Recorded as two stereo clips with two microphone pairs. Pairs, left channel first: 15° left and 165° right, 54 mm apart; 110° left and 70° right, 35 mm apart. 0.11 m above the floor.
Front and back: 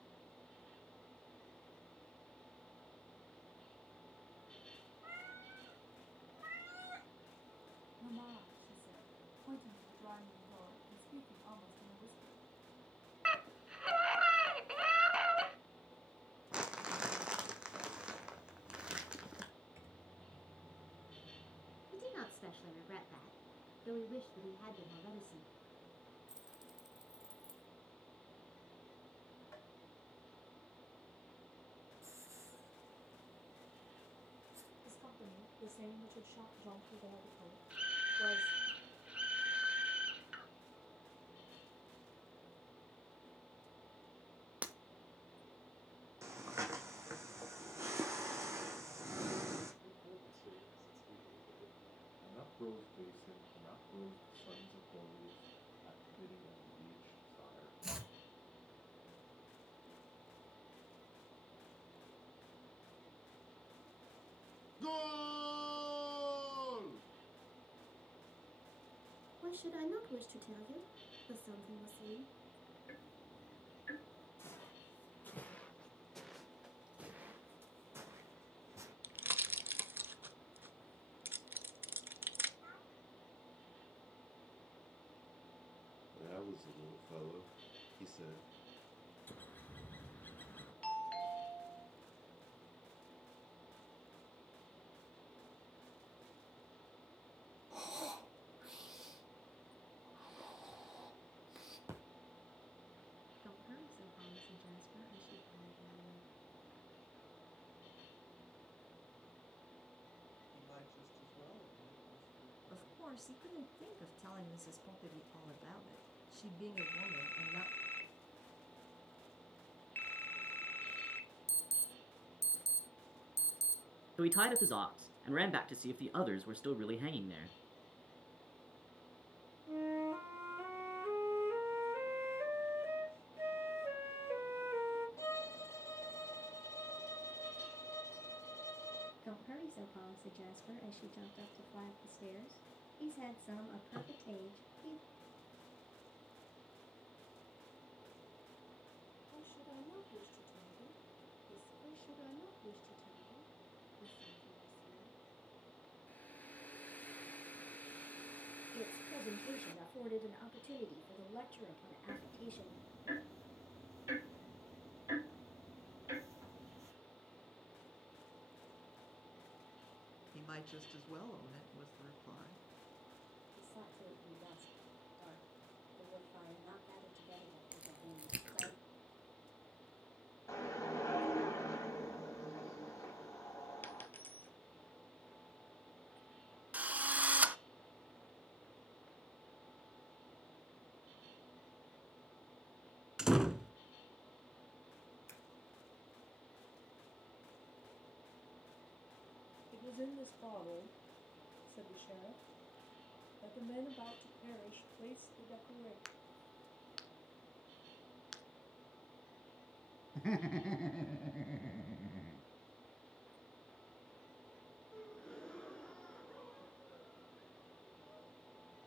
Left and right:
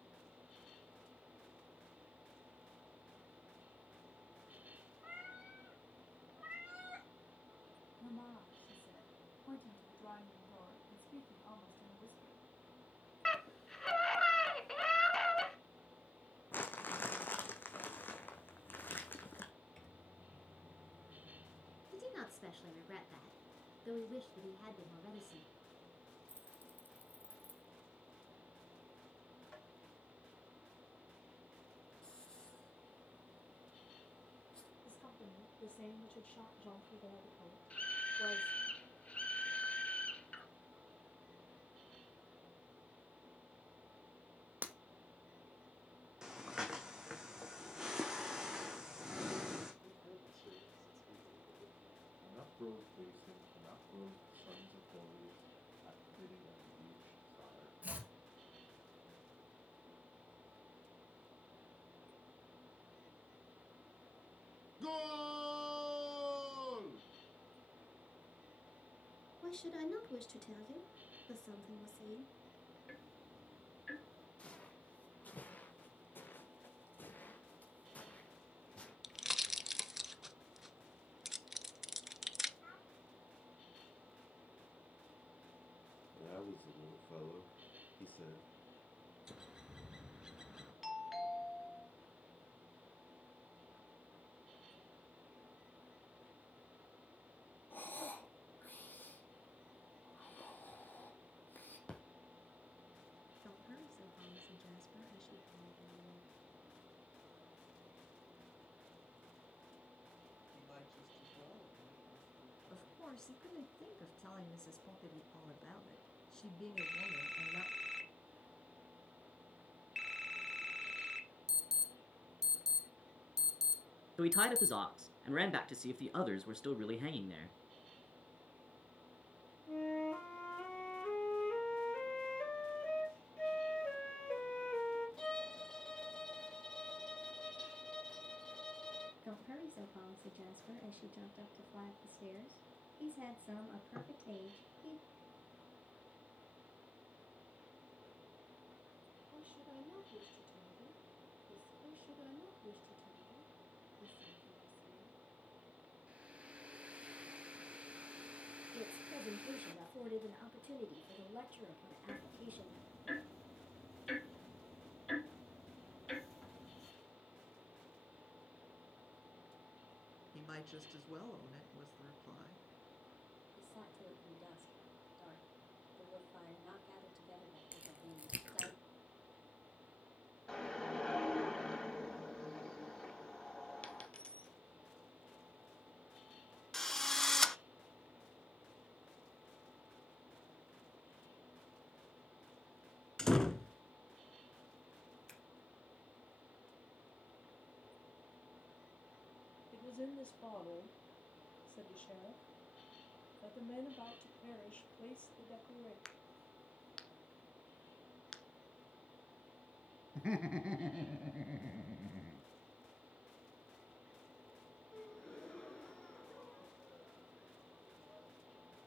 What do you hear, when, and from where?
5.0 s a cat meowing: 120° right, 2.5 m
8.0 s a woman speaking: 145° left, 4.5 m
13.2 s a scream: 160° left, 1.3 m
16.5 s crumpling: 125° left, 1.3 m
19.8 s a microwave: 175° right, 1.8 m
21.9 s a woman speaking: 5° left, 1.1 m
26.3 s keys jangling: 80° right, 2.5 m
29.5 s tapping: 50° left, 3 m
32.0 s a hiss: 175° left, 3.5 m
34.9 s a woman speaking: 165° left, 4 m
37.7 s a scream: 135° left, 2 m
44.6 s breaking glass: 100° right, 1.1 m
46.2 s breathing: 140° right, 1.6 m
49.8 s a man speaking: 170° right, 4 m
52.2 s a man speaking: 40° right, 3 m
57.8 s chopping: 85° right, 2.5 m
64.8 s a shout: 25° right, 1.1 m
69.4 s a woman speaking: 175° left, 1.7 m
72.9 s ticking: 35° left, 2.5 m
74.4 s footsteps: 55° left, 2.5 m; by 78.9 s 170° left, 3 m
79.0 s a pop: 145° right, 0.6 m
82.6 s a child speaking: 170° left, 4.5 m
86.1 s a man speaking: 125° left, 2 m
89.3 s a bird: 10° right, 1.1 m
90.8 s a doorbell: 10° left, 1.8 m
97.7 s breathing: 120° left, 2.5 m
101.9 s a splash: 170° left, 2.5 m
103.4 s a woman speaking: 160° left, 1.3 m
105.5 s a phone buzzing: 145° right, 3.5 m
110.5 s a woman speaking: 25° left, 4 m
112.7 s a woman speaking: 100° left, 1.1 m
116.8 s a phone ringing: 10° left, 1.2 m
121.5 s an alarm: 5° left, 2.0 m
124.2 s a man speaking: 115° right, 1.2 m
129.7 s a flute: 165° left, 1.3 m
135.2 s a violin: 40° left, 1.0 m
139.2 s a woman speaking: 45° right, 3 m
143.9 s knocking: 155° right, 1.0 m
149.3 s a woman speaking: 25° right, 2.5 m
151.8 s a woman speaking: 45° right, 2 m
156.1 s a hair dryer: 30° right, 1.2 m
158.7 s a woman speaking: 40° right, 2 m
162.1 s ticking: 170° right, 3.5 m
170.3 s a woman speaking: 35° left, 1.3 m
173.6 s a woman speaking: 155° right, 4 m
177.7 s a crack: 105° right, 1.4 m
180.5 s a whoosh: 40° left, 3.5 m
183.8 s a dropped coin: 65° left, 1.4 m
186.7 s a drill: 175° left, 0.5 m
193.2 s a door slam: 135° left, 0.8 m
195.3 s scissors: 40° left, 2.5 m
199.7 s a woman speaking: 70° left, 2.5 m
206.1 s a crack: 85° left, 1.2 m
210.2 s laughter: 45° right, 1.4 m
214.9 s a gasp: 75° left, 1.2 m